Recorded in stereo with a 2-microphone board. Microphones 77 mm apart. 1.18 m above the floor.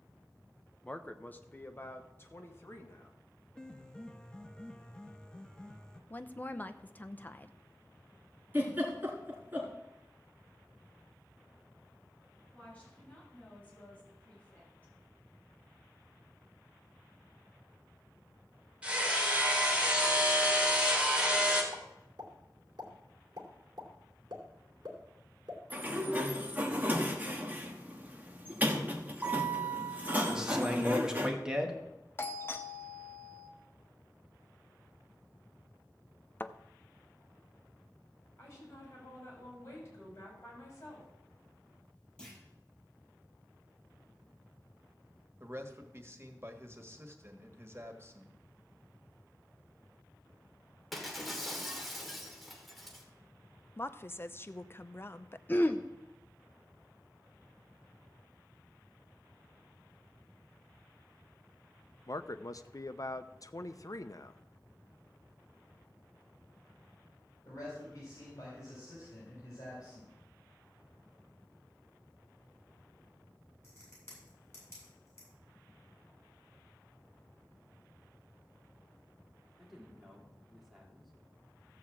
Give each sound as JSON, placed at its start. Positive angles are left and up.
{"t": 0.8, "sound": "a man speaking", "side_deg": 15, "distance_m": 0.7}
{"t": 3.5, "sound": "a piano", "side_deg": 10, "distance_m": 0.8}
{"t": 6.1, "sound": "a woman speaking", "side_deg": 25, "distance_m": 0.7}
{"t": 8.5, "sound": "a giggle", "side_deg": -25, "distance_m": 3.5}
{"t": 12.5, "sound": "a woman speaking", "side_deg": 20, "distance_m": 6.0}
{"t": 18.8, "sound": "hammering", "side_deg": -15, "distance_m": 3.0}
{"t": 21.7, "sound": "a pop", "side_deg": -70, "distance_m": 2.5}
{"t": 25.7, "sound": "a sliding door", "side_deg": -25, "distance_m": 1.3}
{"t": 30.3, "sound": "a man speaking", "side_deg": -10, "distance_m": 1.9}
{"t": 32.2, "sound": "a doorbell", "side_deg": 30, "distance_m": 0.8}
{"t": 36.4, "sound": "a thud", "side_deg": 30, "distance_m": 0.5}
{"t": 38.4, "sound": "a woman speaking", "side_deg": 35, "distance_m": 6.5}
{"t": 42.2, "sound": "a clunk", "side_deg": 10, "distance_m": 6.5}
{"t": 45.4, "sound": "a man speaking", "side_deg": -35, "distance_m": 1.5}
{"t": 50.9, "sound": "breaking glass", "side_deg": 0, "distance_m": 2.0}
{"t": 53.8, "sound": "a woman speaking", "side_deg": 30, "distance_m": 0.6}
{"t": 55.5, "sound": "throat clearing", "side_deg": 25, "distance_m": 0.8}
{"t": 62.1, "sound": "a man speaking", "side_deg": 50, "distance_m": 0.6}
{"t": 67.5, "sound": "a man speaking", "side_deg": 50, "distance_m": 4.5}
{"t": 73.6, "sound": "a crack", "side_deg": 35, "distance_m": 7.5}
{"t": 79.6, "sound": "a man speaking", "side_deg": 0, "distance_m": 3.5}